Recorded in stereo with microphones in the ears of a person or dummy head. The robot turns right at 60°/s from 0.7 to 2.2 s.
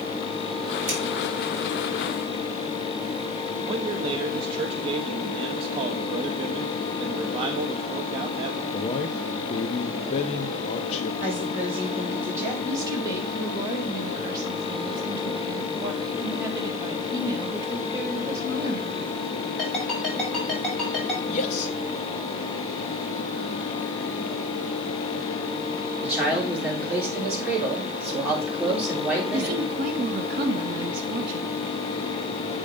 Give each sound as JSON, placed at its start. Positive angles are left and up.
{"t": 0.9, "sound": "scissors", "side_deg": -85, "distance_m": 4.0}
{"t": 3.7, "sound": "a man speaking", "side_deg": -30, "distance_m": 0.8}
{"t": 8.7, "sound": "a man speaking", "side_deg": 35, "distance_m": 0.6}
{"t": 11.2, "sound": "a woman speaking", "side_deg": -15, "distance_m": 4.5}
{"t": 12.6, "sound": "a woman speaking", "side_deg": -20, "distance_m": 2.5}
{"t": 19.6, "sound": "a ringtone", "side_deg": 5, "distance_m": 4.0}
{"t": 21.3, "sound": "a man speaking", "side_deg": 40, "distance_m": 1.3}
{"t": 26.0, "sound": "a man speaking", "side_deg": -10, "distance_m": 3.5}
{"t": 29.3, "sound": "a woman speaking", "side_deg": -50, "distance_m": 1.7}